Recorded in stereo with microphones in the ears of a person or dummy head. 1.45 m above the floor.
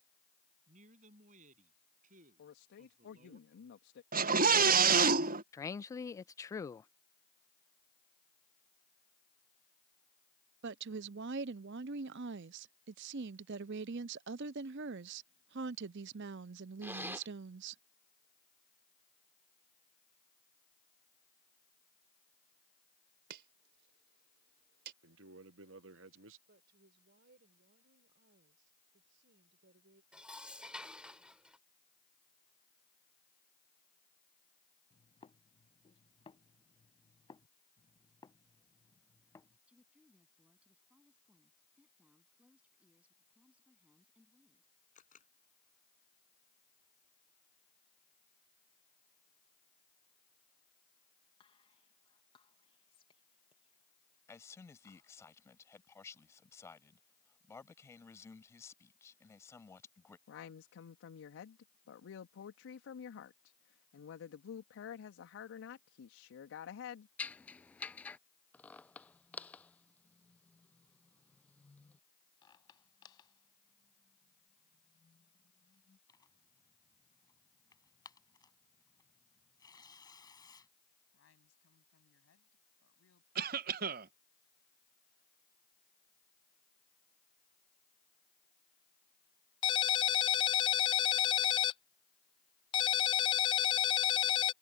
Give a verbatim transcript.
near the moiety, too. For a state or union of states. Strangely, it's true. But to his wide and wandering eyes, it seemed that a radiance other than hers haunted these mounds and leaning stones. Think there would have been other heads missing. But to his wide and wandering eyes, it seemed that a radiance. As soon as the excitement had partially subsided, Barbicane resumed his speech in a somewhat grit. Rhymes come from your head, but real poetry from your heart. And whether the blue parrot has a heart or not, he's sure got a head. Rhymes come from your head, but real...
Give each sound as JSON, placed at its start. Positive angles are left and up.
{"t": 0.7, "sound": "a man speaking", "side_deg": -40}
{"t": 2.4, "sound": "a man speaking", "side_deg": 65}
{"t": 4.1, "sound": "a scream", "side_deg": -45}
{"t": 5.5, "sound": "a man speaking", "side_deg": 15}
{"t": 10.6, "sound": "a woman speaking", "side_deg": -65}
{"t": 16.8, "sound": "a zipper", "side_deg": -10}
{"t": 23.3, "sound": "chopping", "side_deg": -60}
{"t": 25.0, "sound": "a man speaking", "side_deg": -75}
{"t": 26.5, "sound": "a woman speaking", "side_deg": -65}
{"t": 30.1, "sound": "dishes clattering", "side_deg": -5}
{"t": 34.9, "sound": "footsteps", "side_deg": 35}
{"t": 39.7, "sound": "a woman speaking", "side_deg": -5}
{"t": 45.0, "sound": "a camera shutter", "side_deg": 40}
{"t": 51.4, "sound": "whispering", "side_deg": 25}
{"t": 54.3, "sound": "a man speaking", "side_deg": 15}
{"t": 60.3, "sound": "a woman speaking", "side_deg": 75}
{"t": 67.2, "sound": "scissors", "side_deg": 10}
{"t": 68.5, "sound": "a squeak", "side_deg": 10}
{"t": 72.4, "sound": "a squeak", "side_deg": 25}
{"t": 76.1, "sound": "tearing paper", "side_deg": 20}
{"t": 81.1, "sound": "a woman speaking", "side_deg": 75}
{"t": 83.3, "sound": "a cough", "side_deg": -55}
{"t": 89.6, "sound": "a ringtone", "side_deg": 30}